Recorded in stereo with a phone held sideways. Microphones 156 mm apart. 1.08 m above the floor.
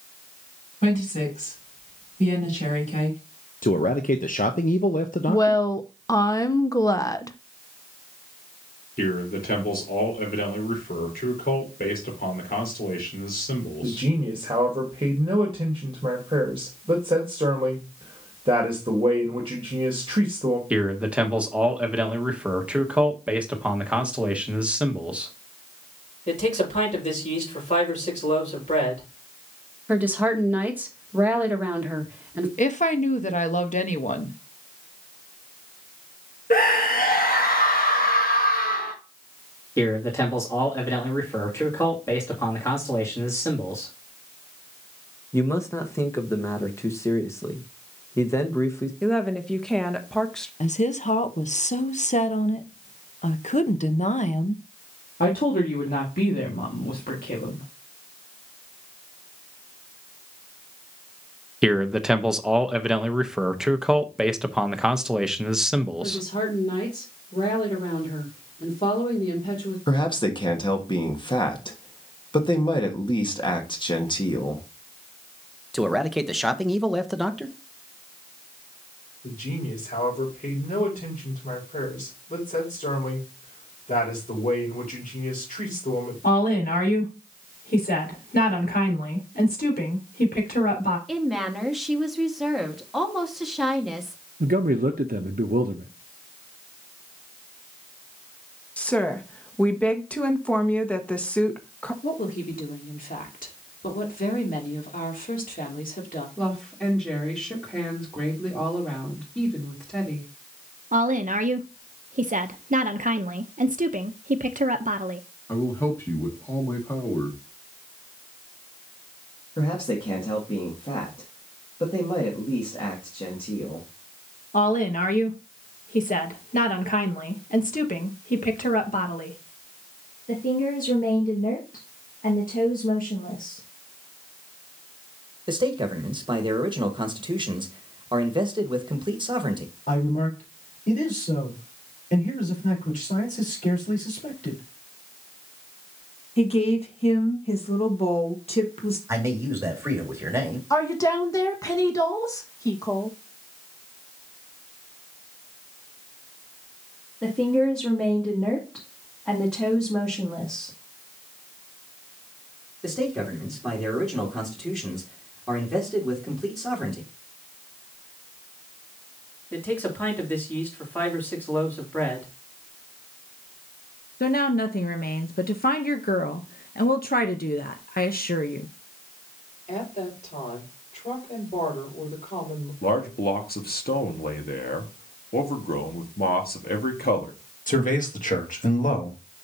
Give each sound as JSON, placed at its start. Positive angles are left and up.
{"t": 0.8, "sound": "a woman speaking", "side_deg": 45, "distance_m": 5.0}
{"t": 3.6, "sound": "a man speaking", "side_deg": 60, "distance_m": 0.6}
{"t": 5.3, "sound": "a woman speaking", "side_deg": 20, "distance_m": 0.6}
{"t": 9.0, "sound": "a man speaking", "side_deg": 75, "distance_m": 3.5}
{"t": 13.8, "sound": "a man speaking", "side_deg": -35, "distance_m": 1.4}
{"t": 20.7, "sound": "a man speaking", "side_deg": -10, "distance_m": 1.3}
{"t": 26.3, "sound": "a man speaking", "side_deg": 55, "distance_m": 5.0}
{"t": 29.9, "sound": "a woman speaking", "side_deg": -10, "distance_m": 1.5}
{"t": 32.6, "sound": "a woman speaking", "side_deg": 55, "distance_m": 0.9}
{"t": 36.5, "sound": "a scream", "side_deg": 70, "distance_m": 1.1}
{"t": 39.8, "sound": "a man speaking", "side_deg": 15, "distance_m": 2.0}
{"t": 45.3, "sound": "a man speaking", "side_deg": 15, "distance_m": 1.1}
{"t": 49.0, "sound": "a woman speaking", "side_deg": 5, "distance_m": 0.9}
{"t": 50.6, "sound": "a woman speaking", "side_deg": 50, "distance_m": 0.8}
{"t": 55.2, "sound": "a woman speaking", "side_deg": 70, "distance_m": 1.7}
{"t": 61.6, "sound": "a man speaking", "side_deg": -5, "distance_m": 0.8}
{"t": 66.0, "sound": "a woman speaking", "side_deg": 45, "distance_m": 3.0}
{"t": 69.9, "sound": "a man speaking", "side_deg": 30, "distance_m": 1.4}
{"t": 75.7, "sound": "a man speaking", "side_deg": 0, "distance_m": 0.8}
{"t": 79.2, "sound": "a man speaking", "side_deg": 60, "distance_m": 4.5}
{"t": 86.2, "sound": "a woman speaking", "side_deg": 80, "distance_m": 3.5}
{"t": 91.1, "sound": "a woman speaking", "side_deg": 0, "distance_m": 1.6}
{"t": 94.4, "sound": "a man speaking", "side_deg": -70, "distance_m": 0.6}
{"t": 98.8, "sound": "a woman speaking", "side_deg": 10, "distance_m": 1.2}
{"t": 102.0, "sound": "a woman speaking", "side_deg": 65, "distance_m": 2.5}
{"t": 106.4, "sound": "a woman speaking", "side_deg": 5, "distance_m": 2.5}
{"t": 110.9, "sound": "a woman speaking", "side_deg": -55, "distance_m": 0.6}
{"t": 115.5, "sound": "a man speaking", "side_deg": 20, "distance_m": 1.7}
{"t": 119.6, "sound": "a man speaking", "side_deg": 35, "distance_m": 1.8}
{"t": 124.5, "sound": "a woman speaking", "side_deg": 60, "distance_m": 1.3}
{"t": 130.3, "sound": "a woman speaking", "side_deg": 65, "distance_m": 1.5}
{"t": 135.5, "sound": "a man speaking", "side_deg": -30, "distance_m": 1.3}
{"t": 139.9, "sound": "a man speaking", "side_deg": 60, "distance_m": 3.5}
{"t": 146.4, "sound": "a woman speaking", "side_deg": 40, "distance_m": 1.4}
{"t": 149.1, "sound": "a man speaking", "side_deg": -15, "distance_m": 1.9}
{"t": 150.7, "sound": "a woman speaking", "side_deg": 20, "distance_m": 1.4}
{"t": 157.2, "sound": "a woman speaking", "side_deg": 5, "distance_m": 2.0}
{"t": 162.8, "sound": "a man speaking", "side_deg": 5, "distance_m": 2.5}
{"t": 169.5, "sound": "a man speaking", "side_deg": 15, "distance_m": 2.5}
{"t": 174.2, "sound": "a woman speaking", "side_deg": 75, "distance_m": 0.7}
{"t": 179.7, "sound": "a woman speaking", "side_deg": 55, "distance_m": 5.0}
{"t": 182.8, "sound": "a man speaking", "side_deg": 85, "distance_m": 1.5}
{"t": 187.7, "sound": "a man speaking", "side_deg": 60, "distance_m": 1.7}